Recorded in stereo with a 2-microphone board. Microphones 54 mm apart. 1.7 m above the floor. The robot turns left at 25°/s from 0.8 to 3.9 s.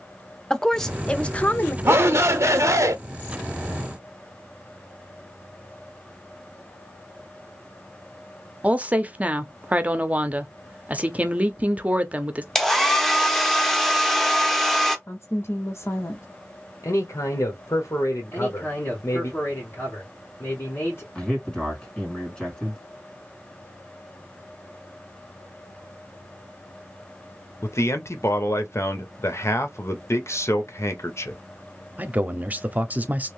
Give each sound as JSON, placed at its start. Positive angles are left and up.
{"t": 0.5, "sound": "a woman speaking", "side_deg": 10, "distance_m": 0.7}
{"t": 1.9, "sound": "a shout", "side_deg": -50, "distance_m": 0.7}
{"t": 8.6, "sound": "a woman speaking", "side_deg": -25, "distance_m": 0.7}
{"t": 12.6, "sound": "a hair dryer", "side_deg": 5, "distance_m": 0.6}
{"t": 15.1, "sound": "a woman speaking", "side_deg": 55, "distance_m": 0.7}
{"t": 16.8, "sound": "a man speaking", "side_deg": 75, "distance_m": 0.9}
{"t": 18.3, "sound": "a man speaking", "side_deg": 50, "distance_m": 1.6}
{"t": 21.1, "sound": "a man speaking", "side_deg": 15, "distance_m": 2.5}
{"t": 27.6, "sound": "a man speaking", "side_deg": 60, "distance_m": 0.8}
{"t": 32.0, "sound": "a man speaking", "side_deg": -30, "distance_m": 0.7}